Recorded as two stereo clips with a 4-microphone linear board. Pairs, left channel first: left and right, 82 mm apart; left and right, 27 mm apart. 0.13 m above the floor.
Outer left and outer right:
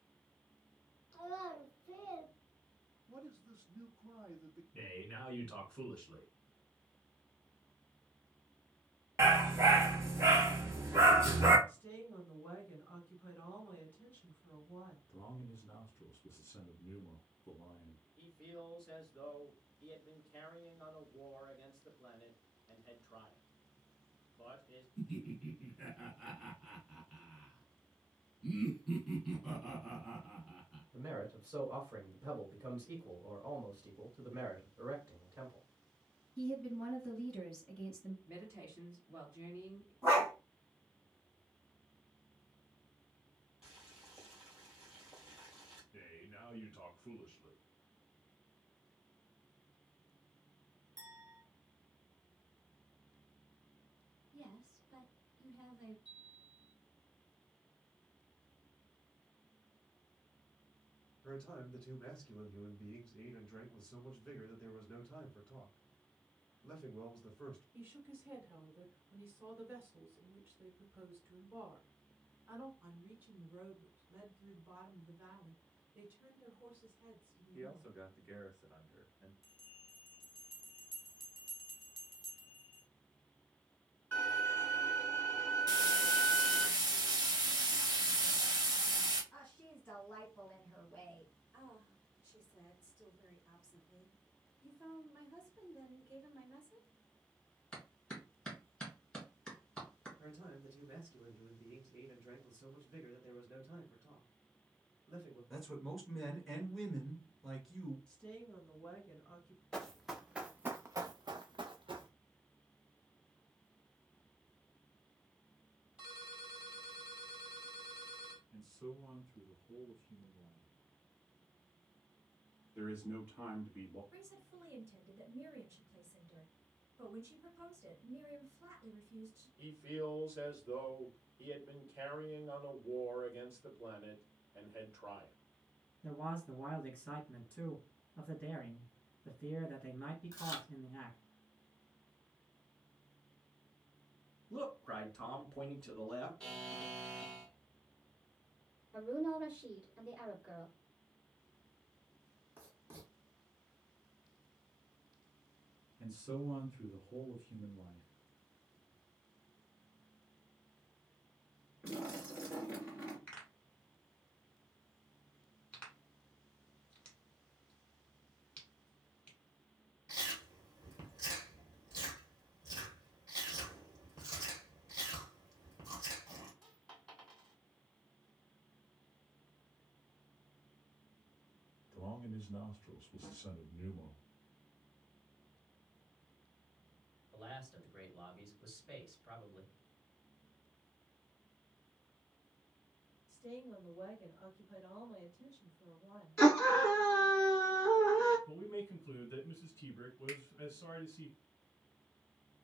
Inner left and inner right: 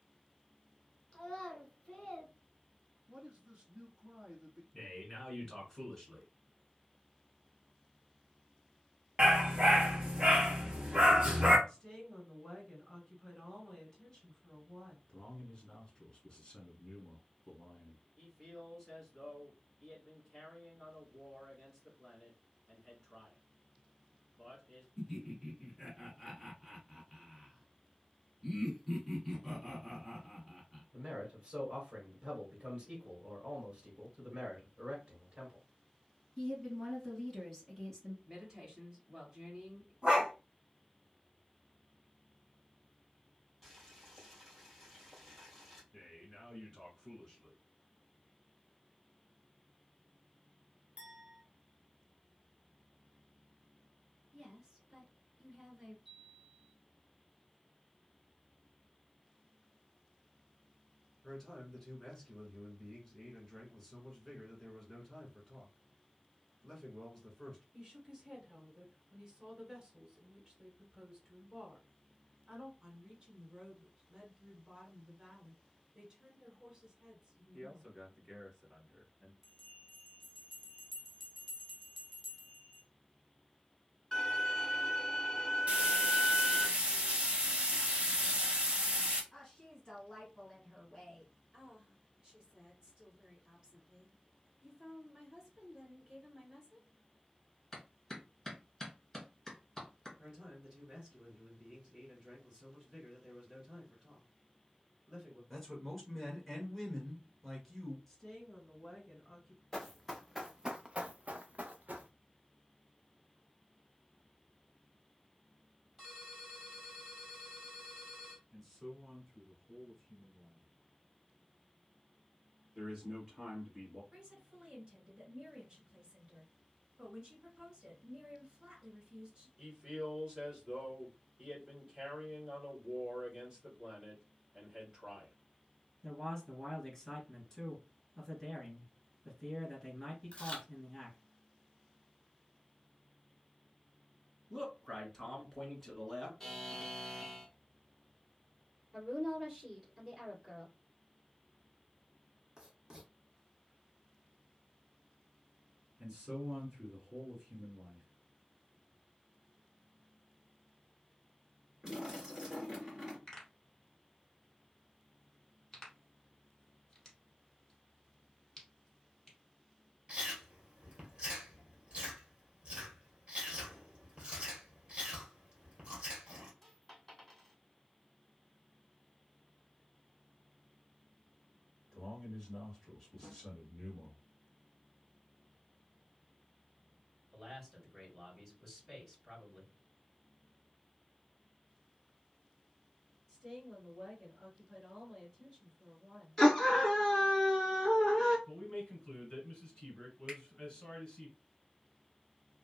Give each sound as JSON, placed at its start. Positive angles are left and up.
{"t": 1.1, "sound": "a child speaking", "side_deg": 30, "distance_m": 1.1}
{"t": 3.1, "sound": "a man speaking", "side_deg": -35, "distance_m": 1.9}
{"t": 4.7, "sound": "a man speaking", "side_deg": 15, "distance_m": 1.4}
{"t": 9.2, "sound": "a dog barking", "side_deg": -35, "distance_m": 1.1}
{"t": 11.7, "sound": "a woman speaking", "side_deg": 20, "distance_m": 1.3}
{"t": 15.1, "sound": "a man speaking", "side_deg": 35, "distance_m": 1.2}
{"t": 18.2, "sound": "a man speaking", "side_deg": 5, "distance_m": 1.7}
{"t": 25.0, "sound": "laughter", "side_deg": 0, "distance_m": 1.3}
{"t": 30.9, "sound": "a man speaking", "side_deg": -25, "distance_m": 1.4}
{"t": 36.4, "sound": "a woman speaking", "side_deg": 0, "distance_m": 2.5}
{"t": 38.2, "sound": "a woman speaking", "side_deg": -25, "distance_m": 2.0}
{"t": 40.0, "sound": "a dog barking", "side_deg": -30, "distance_m": 2.0}
{"t": 43.6, "sound": "boiling", "side_deg": -5, "distance_m": 1.8}
{"t": 45.9, "sound": "a man speaking", "side_deg": 10, "distance_m": 1.2}
{"t": 51.0, "sound": "a clink", "side_deg": -45, "distance_m": 1.2}
{"t": 54.3, "sound": "a woman speaking", "side_deg": -10, "distance_m": 2.0}
{"t": 56.0, "sound": "a chime", "side_deg": -20, "distance_m": 2.0}
{"t": 61.2, "sound": "a man speaking", "side_deg": 10, "distance_m": 1.1}
{"t": 67.7, "sound": "a woman speaking", "side_deg": -25, "distance_m": 1.4}
{"t": 72.8, "sound": "a woman speaking", "side_deg": -20, "distance_m": 1.4}
{"t": 77.5, "sound": "a man speaking", "side_deg": -10, "distance_m": 1.8}
{"t": 79.4, "sound": "a bell", "side_deg": 0, "distance_m": 1.0}
{"t": 84.1, "sound": "a violin", "side_deg": 20, "distance_m": 1.6}
{"t": 85.7, "sound": "frying", "side_deg": -50, "distance_m": 1.2}
{"t": 89.3, "sound": "a woman speaking", "side_deg": 20, "distance_m": 1.4}
{"t": 91.5, "sound": "a woman speaking", "side_deg": -20, "distance_m": 2.5}
{"t": 97.7, "sound": "a clap", "side_deg": 10, "distance_m": 1.6}
{"t": 100.2, "sound": "a man speaking", "side_deg": -25, "distance_m": 2.0}
{"t": 105.5, "sound": "a man speaking", "side_deg": 0, "distance_m": 1.5}
{"t": 108.1, "sound": "a woman speaking", "side_deg": 10, "distance_m": 1.5}
{"t": 109.7, "sound": "running footsteps", "side_deg": 10, "distance_m": 0.9}
{"t": 116.0, "sound": "a ringtone", "side_deg": -10, "distance_m": 2.5}
{"t": 118.5, "sound": "a man speaking", "side_deg": 0, "distance_m": 1.1}
{"t": 122.8, "sound": "a man speaking", "side_deg": -20, "distance_m": 1.9}
{"t": 124.1, "sound": "a woman speaking", "side_deg": -30, "distance_m": 1.7}
{"t": 129.6, "sound": "a man speaking", "side_deg": -25, "distance_m": 2.0}
{"t": 136.0, "sound": "a man speaking", "side_deg": 10, "distance_m": 2.0}
{"t": 140.3, "sound": "chewing", "side_deg": 40, "distance_m": 0.9}
{"t": 144.5, "sound": "a man speaking", "side_deg": 10, "distance_m": 1.5}
{"t": 146.4, "sound": "a buzzer", "side_deg": 10, "distance_m": 0.8}
{"t": 148.9, "sound": "a woman speaking", "side_deg": -15, "distance_m": 2.0}
{"t": 152.6, "sound": "writing", "side_deg": -25, "distance_m": 1.4}
{"t": 156.0, "sound": "a man speaking", "side_deg": -10, "distance_m": 1.7}
{"t": 161.8, "sound": "a splash", "side_deg": -20, "distance_m": 2.0}
{"t": 163.3, "sound": "a pop", "side_deg": 15, "distance_m": 1.2}
{"t": 170.1, "sound": "chewing", "side_deg": -40, "distance_m": 1.4}
{"t": 176.6, "sound": "a dropped coin", "side_deg": 5, "distance_m": 2.0}
{"t": 181.9, "sound": "a man speaking", "side_deg": -5, "distance_m": 2.0}
{"t": 183.2, "sound": "a snare drum", "side_deg": 0, "distance_m": 1.2}
{"t": 187.3, "sound": "a man speaking", "side_deg": -5, "distance_m": 2.5}
{"t": 193.3, "sound": "a woman speaking", "side_deg": -5, "distance_m": 2.0}
{"t": 196.4, "sound": "a scream", "side_deg": 10, "distance_m": 1.7}
{"t": 198.5, "sound": "a man speaking", "side_deg": 30, "distance_m": 1.3}
{"t": 200.3, "sound": "a finger snap", "side_deg": -35, "distance_m": 1.7}